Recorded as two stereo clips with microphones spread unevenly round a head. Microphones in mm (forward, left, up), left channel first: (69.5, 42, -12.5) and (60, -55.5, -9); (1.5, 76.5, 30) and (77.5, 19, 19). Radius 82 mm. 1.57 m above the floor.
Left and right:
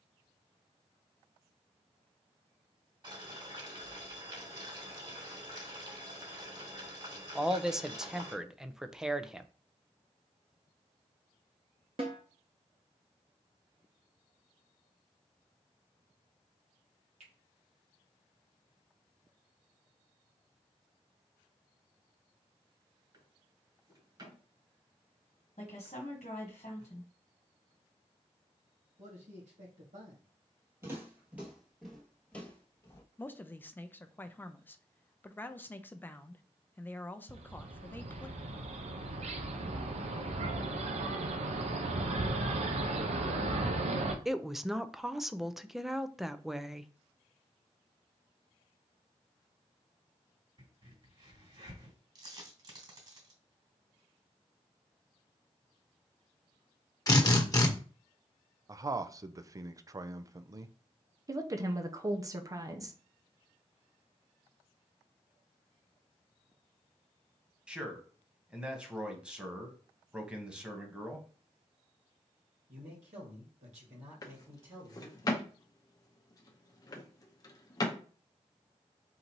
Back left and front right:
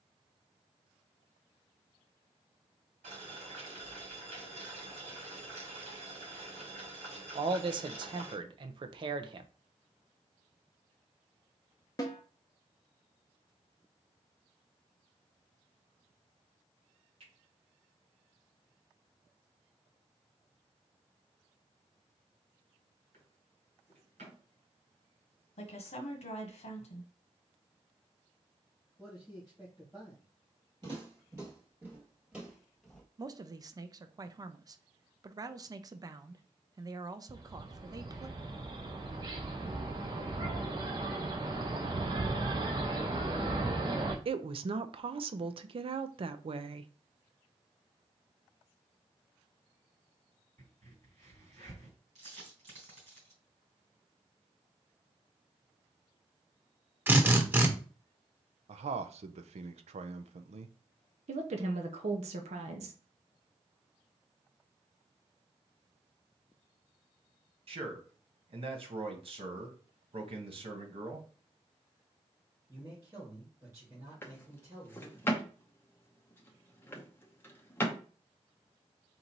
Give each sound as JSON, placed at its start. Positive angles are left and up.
{"t": 3.0, "sound": "boiling", "azimuth_deg": -60, "distance_m": 2.5}
{"t": 7.3, "sound": "a man speaking", "azimuth_deg": -15, "distance_m": 0.5}
{"t": 12.0, "sound": "a snare drum", "azimuth_deg": -150, "distance_m": 0.5}
{"t": 17.2, "sound": "a finger snap", "azimuth_deg": -95, "distance_m": 1.8}
{"t": 23.1, "sound": "a drawer", "azimuth_deg": -60, "distance_m": 3.0}
{"t": 25.6, "sound": "a woman speaking", "azimuth_deg": 135, "distance_m": 1.3}
{"t": 29.0, "sound": "a man speaking", "azimuth_deg": -110, "distance_m": 1.8}
{"t": 30.8, "sound": "footsteps", "azimuth_deg": -70, "distance_m": 1.8}
{"t": 33.2, "sound": "a man speaking", "azimuth_deg": 15, "distance_m": 0.5}
{"t": 37.3, "sound": "a bird", "azimuth_deg": -95, "distance_m": 0.6}
{"t": 44.2, "sound": "a woman speaking", "azimuth_deg": -10, "distance_m": 0.5}
{"t": 50.6, "sound": "a crack", "azimuth_deg": -75, "distance_m": 2.5}
{"t": 52.1, "sound": "a dropped coin", "azimuth_deg": -65, "distance_m": 3.0}
{"t": 57.1, "sound": "a drill", "azimuth_deg": 30, "distance_m": 1.2}
{"t": 58.7, "sound": "a man speaking", "azimuth_deg": -35, "distance_m": 0.5}
{"t": 61.3, "sound": "a woman speaking", "azimuth_deg": -40, "distance_m": 0.8}
{"t": 67.7, "sound": "a man speaking", "azimuth_deg": -15, "distance_m": 1.4}
{"t": 72.7, "sound": "a man speaking", "azimuth_deg": -110, "distance_m": 2.5}
{"t": 74.2, "sound": "a drawer", "azimuth_deg": 105, "distance_m": 0.7}